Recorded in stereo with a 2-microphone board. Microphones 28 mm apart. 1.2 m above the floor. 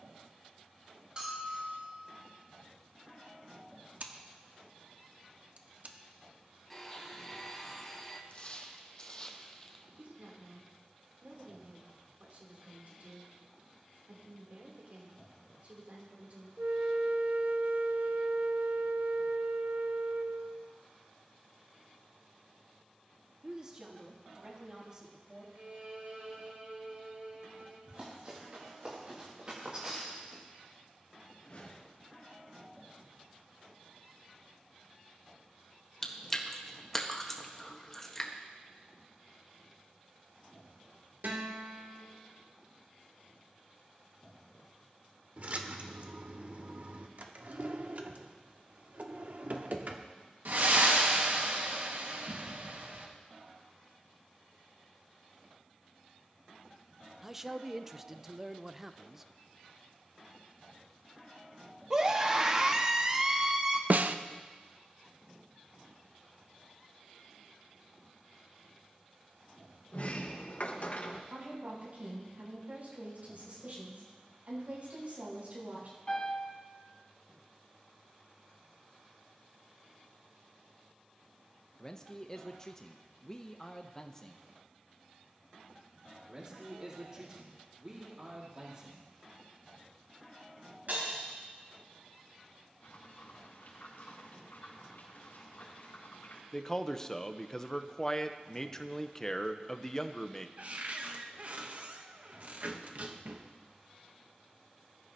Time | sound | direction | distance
1.2 | a bell | 30° right (ahead or behind) | 4.5 m
4.0 | scissors | 55° right (ahead or behind) | 1.3 m
6.7 | a blender | 5° left (ahead or behind) | 3.5 m
8.3 | footsteps | 35° left (ahead or behind) | 2 m
10.0 | a woman speaking | 55° right (ahead or behind) | 3 m
16.6 | a flute | 60° right (ahead or behind) | 0.6 m
23.4 | a woman speaking | 25° right (ahead or behind) | 3 m
25.6 | a violin | 50° right (ahead or behind) | 3.5 m
27.9 | running footsteps | 40° right (ahead or behind) | 6.5 m
31.3 | a whoosh | 45° left (ahead or behind) | 4 m
36.0 | chewing | 15° left (ahead or behind) | 1.4 m
41.2 | a guitar | 85° right | 3 m
45.4 | a splash | 55° right (ahead or behind) | 1.2 m
47.2 | a drawer | 60° right (ahead or behind) | 1.1 m
50.5 | breathing | 75° right (ahead or behind) | 1.8 m
57.2 | a man speaking | 10° right (ahead or behind) | 0.6 m
61.9 | a scream | 25° right (ahead or behind) | 1.5 m
63.9 | a snare drum | 70° right (ahead or behind) | 0.6 m
69.9 | a sliding door | 50° left (ahead or behind) | 1.3 m
71.3 | a woman speaking | 60° right (ahead or behind) | 7.5 m
76.1 | a piano | 20° left (ahead or behind) | 5.5 m
81.8 | a man speaking | 20° left (ahead or behind) | 0.8 m
86.3 | a man speaking | 25° right (ahead or behind) | 2 m
90.9 | breaking glass | 70° right (ahead or behind) | 5.5 m
92.8 | boiling | 85° left | 4 m
96.5 | a man speaking | 20° left (ahead or behind) | 0.8 m
100.6 | a cupboard door | 50° right (ahead or behind) | 1.1 m